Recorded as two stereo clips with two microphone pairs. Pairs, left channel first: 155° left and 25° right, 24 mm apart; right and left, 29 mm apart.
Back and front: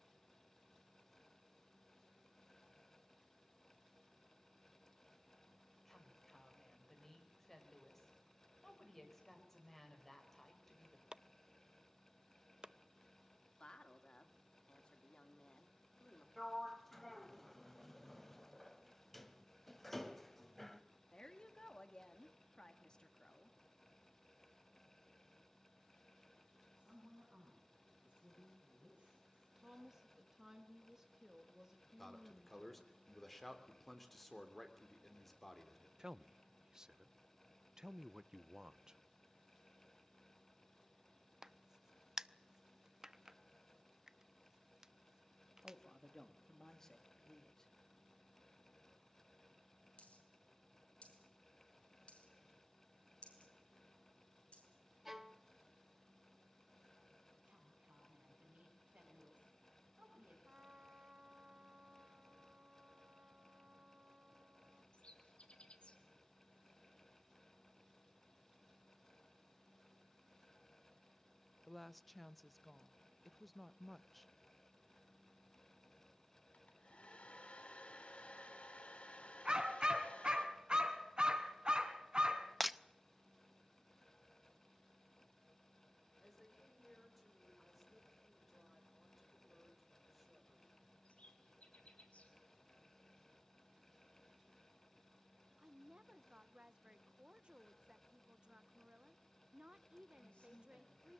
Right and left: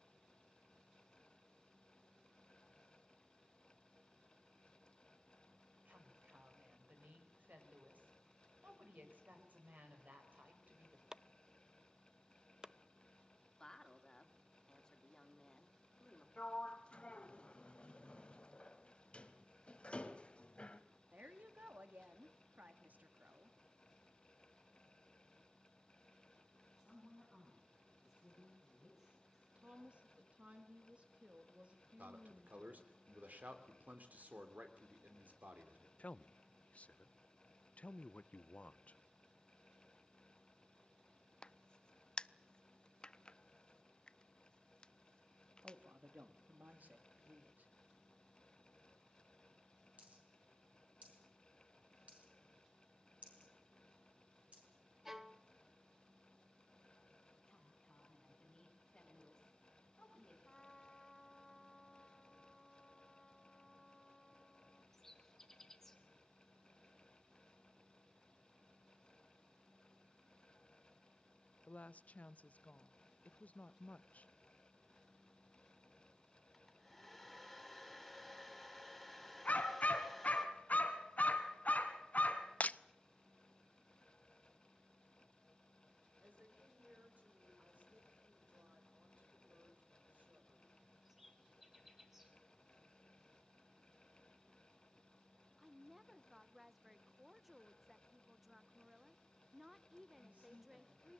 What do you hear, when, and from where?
5.8 s a woman speaking: 75° left, 5 m
11.1 s chopping: 20° left, 0.5 m
13.6 s a woman speaking: 155° right, 2 m
16.4 s a sliding door: 120° right, 1.3 m
21.1 s a woman speaking: 100° left, 1.4 m
26.8 s a woman speaking: 15° left, 9.5 m
29.6 s a woman speaking: 45° left, 2 m
32.0 s a man speaking: 70° left, 3.5 m
36.0 s a man speaking: 85° right, 0.6 m
41.4 s a crack: 70° right, 0.5 m
45.6 s a man speaking: 85° left, 2.5 m
50.0 s a dropped coin: 125° left, 5.5 m
55.0 s a violin: 25° left, 0.8 m
57.5 s a woman speaking: 25° right, 5.5 m
60.4 s a trumpet: 15° right, 1.7 m
64.9 s a bird: 170° right, 2 m
71.7 s a woman speaking: 115° right, 0.6 m
76.5 s a hair dryer: straight behind, 3 m
79.5 s a dog barking: 70° right, 2.5 m
82.6 s breaking glass: 110° right, 0.5 m
86.2 s a woman speaking: 65° left, 5 m
91.0 s a bird: 165° left, 3.5 m
95.6 s a woman speaking: 5° left, 0.9 m
100.2 s a woman speaking: 115° left, 8 m